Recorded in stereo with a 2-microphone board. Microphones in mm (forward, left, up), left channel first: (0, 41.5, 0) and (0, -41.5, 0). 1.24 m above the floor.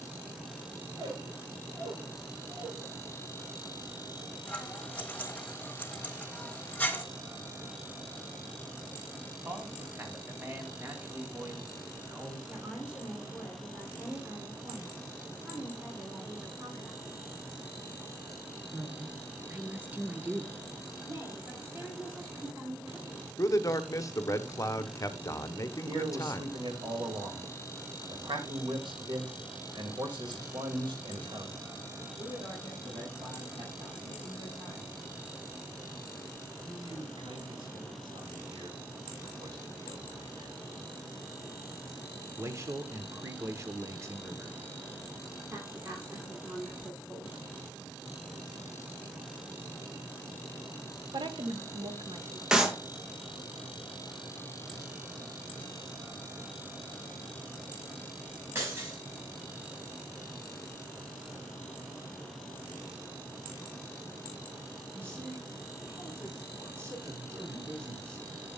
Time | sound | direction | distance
0.9 | a squeak | 70° right (ahead or behind) | 6 m
4.5 | scissors | 20° left (ahead or behind) | 1.1 m
9.4 | a man speaking | 25° right (ahead or behind) | 2.5 m
12.5 | a woman speaking | 15° right (ahead or behind) | 3.5 m
18.7 | a woman speaking | 20° right (ahead or behind) | 1.1 m
21.0 | a woman speaking | 20° right (ahead or behind) | 6.5 m
23.4 | a man speaking | 40° left (ahead or behind) | 0.8 m
25.9 | a man speaking | 70° right (ahead or behind) | 2 m
32.2 | a man speaking | 65° right (ahead or behind) | 6 m
36.6 | a man speaking | 80° right | 2 m
42.4 | a man speaking | 35° right (ahead or behind) | 1.0 m
45.5 | a woman speaking | 35° right (ahead or behind) | 3 m
51.1 | a woman speaking | 75° right (ahead or behind) | 1.1 m
52.5 | a clap | 5° right (ahead or behind) | 1.3 m
58.5 | breaking glass | 30° right (ahead or behind) | 5.5 m
64.9 | a man speaking | 30° right (ahead or behind) | 4.5 m